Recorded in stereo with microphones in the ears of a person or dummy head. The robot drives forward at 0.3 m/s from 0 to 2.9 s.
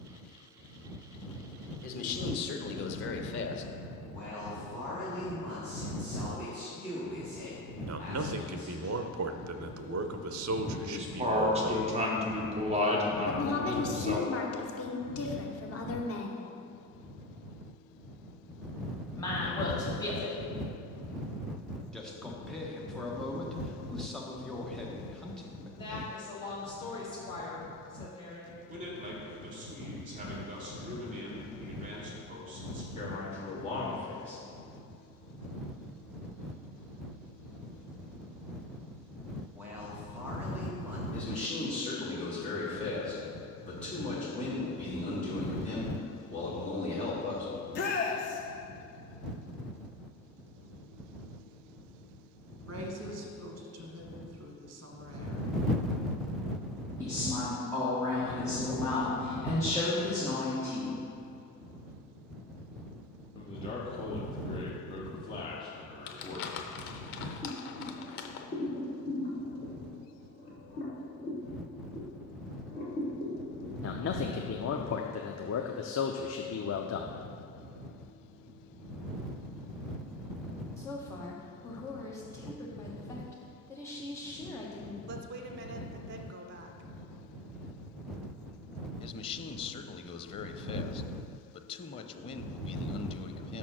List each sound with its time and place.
1.8 s a man speaking: 45° left (ahead or behind), 1.0 m; by 3.6 s 65° left (ahead or behind), 0.8 m
4.0 s a man speaking: 15° left (ahead or behind), 1.4 m
7.9 s a man speaking: 75° right (ahead or behind), 0.5 m
10.8 s a man speaking: 25° right (ahead or behind), 0.8 m
13.3 s a woman speaking: 70° left (ahead or behind), 1.1 m
19.1 s a woman speaking: 20° left (ahead or behind), 1.6 m
21.9 s a man speaking: 5° left (ahead or behind), 1.0 m
25.8 s a woman speaking: 30° left (ahead or behind), 2 m
28.7 s a man speaking: 35° right (ahead or behind), 1.6 m
33.0 s a man speaking: 40° left (ahead or behind), 2 m
39.5 s a man speaking: 5° right (ahead or behind), 1.5 m
41.1 s a man speaking: 40° left (ahead or behind), 2 m
47.5 s a shout: 60° left (ahead or behind), 0.7 m
52.7 s a woman speaking: 70° right (ahead or behind), 1.3 m
57.0 s a woman speaking: 20° left (ahead or behind), 1.4 m
63.4 s a man speaking: 30° left (ahead or behind), 0.8 m
66.1 s crumpling: 60° left (ahead or behind), 0.7 m
67.4 s boiling: 50° left (ahead or behind), 1.7 m
73.8 s a man speaking: 75° left (ahead or behind), 0.5 m
80.8 s a woman speaking: 20° left (ahead or behind), 1.0 m
85.1 s a woman speaking: 55° right (ahead or behind), 0.6 m
89.0 s a man speaking: 30° left (ahead or behind), 0.5 m